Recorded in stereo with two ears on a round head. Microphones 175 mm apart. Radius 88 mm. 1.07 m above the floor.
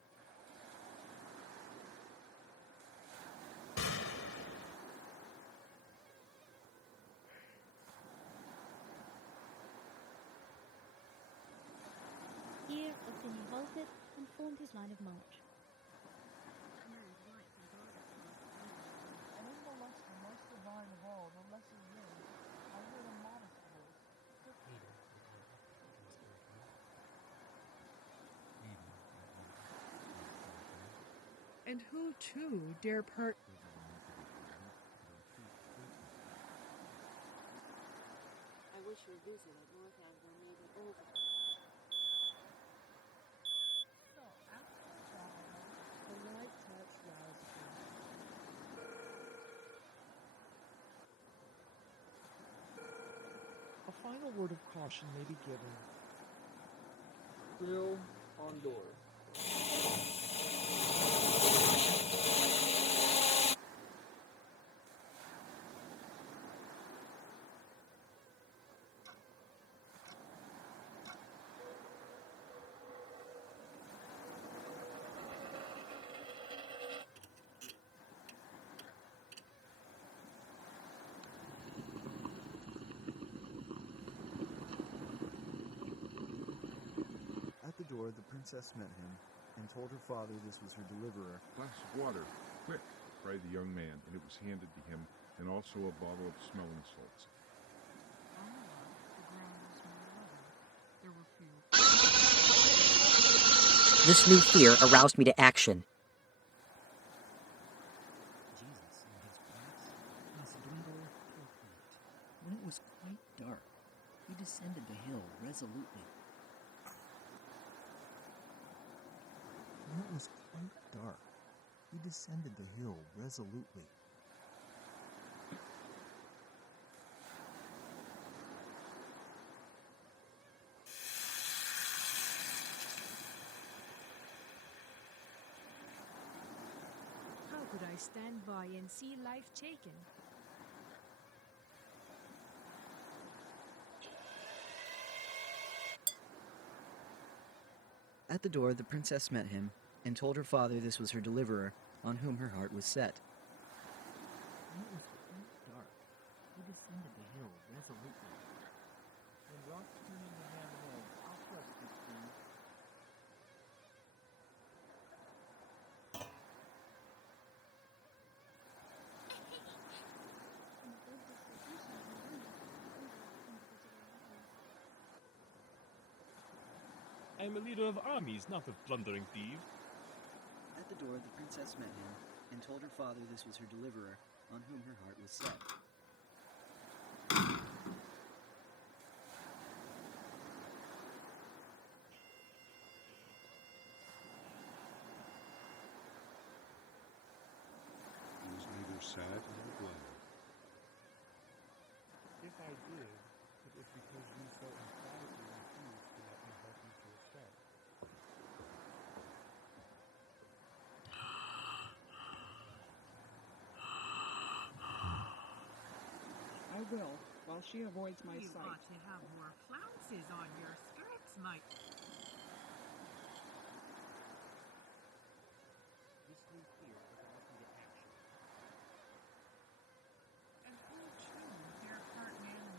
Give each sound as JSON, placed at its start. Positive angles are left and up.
{"t": 3.8, "sound": "a gunshot", "side_deg": 70}
{"t": 7.2, "sound": "whispering", "side_deg": 45}
{"t": 12.7, "sound": "a woman speaking", "side_deg": -35}
{"t": 16.8, "sound": "a woman speaking", "side_deg": -10}
{"t": 19.4, "sound": "a woman speaking", "side_deg": -20}
{"t": 24.6, "sound": "a man speaking", "side_deg": 65}
{"t": 28.6, "sound": "a man speaking", "side_deg": 65}
{"t": 31.7, "sound": "a woman speaking", "side_deg": 45}
{"t": 33.4, "sound": "a man speaking", "side_deg": 15}
{"t": 38.7, "sound": "a woman speaking", "side_deg": 25}
{"t": 41.1, "sound": "an alarm", "side_deg": -60}
{"t": 43.9, "sound": "a woman speaking", "side_deg": -10}
{"t": 46.1, "sound": "a woman speaking", "side_deg": -15}
{"t": 48.8, "sound": "a phone ringing", "side_deg": -10}
{"t": 53.9, "sound": "a woman speaking", "side_deg": -35}
{"t": 57.6, "sound": "a drill", "side_deg": 30}
{"t": 69.0, "sound": "ticking", "side_deg": -20}
{"t": 71.6, "sound": "a dropped coin", "side_deg": -25}
{"t": 77.2, "sound": "a thud", "side_deg": -35}
{"t": 81.2, "sound": "boiling", "side_deg": -30}
{"t": 87.6, "sound": "a man speaking", "side_deg": 15}
{"t": 91.5, "sound": "a man speaking", "side_deg": -60}
{"t": 98.3, "sound": "a woman speaking", "side_deg": -60}
{"t": 101.7, "sound": "a scream", "side_deg": -25}
{"t": 104.0, "sound": "a man speaking", "side_deg": 5}
{"t": 108.5, "sound": "a man speaking", "side_deg": -40}
{"t": 112.4, "sound": "a man speaking", "side_deg": 40}
{"t": 116.8, "sound": "keys jangling", "side_deg": 15}
{"t": 119.9, "sound": "a man speaking", "side_deg": 15}
{"t": 125.5, "sound": "a snare drum", "side_deg": 30}
{"t": 130.9, "sound": "frying", "side_deg": 75}
{"t": 137.5, "sound": "a woman speaking", "side_deg": -55}
{"t": 143.9, "sound": "a hair dryer", "side_deg": -40}
{"t": 146.1, "sound": "dishes clattering", "side_deg": -25}
{"t": 148.3, "sound": "a man speaking", "side_deg": -45}
{"t": 154.7, "sound": "a man speaking", "side_deg": -10}
{"t": 159.5, "sound": "a man speaking", "side_deg": -20}
{"t": 166.1, "sound": "a clunk", "side_deg": 0}
{"t": 169.3, "sound": "a giggle", "side_deg": 65}
{"t": 170.8, "sound": "a woman speaking", "side_deg": -20}
{"t": 177.4, "sound": "a man speaking", "side_deg": 35}
{"t": 180.8, "sound": "a man speaking", "side_deg": -55}
{"t": 185.4, "sound": "a door slam", "side_deg": 70}
{"t": 192.1, "sound": "a violin", "side_deg": -80}
{"t": 198.4, "sound": "a man speaking", "side_deg": 55}
{"t": 202.4, "sound": "a man speaking", "side_deg": -10}
{"t": 208.0, "sound": "footsteps", "side_deg": -80}
{"t": 211.1, "sound": "breathing", "side_deg": 75}
{"t": 216.7, "sound": "a woman speaking", "side_deg": 35}
{"t": 218.3, "sound": "a woman speaking", "side_deg": -85}
{"t": 221.7, "sound": "a dropped coin", "side_deg": -70}
{"t": 226.2, "sound": "a man speaking", "side_deg": -35}
{"t": 230.6, "sound": "a woman speaking", "side_deg": -80}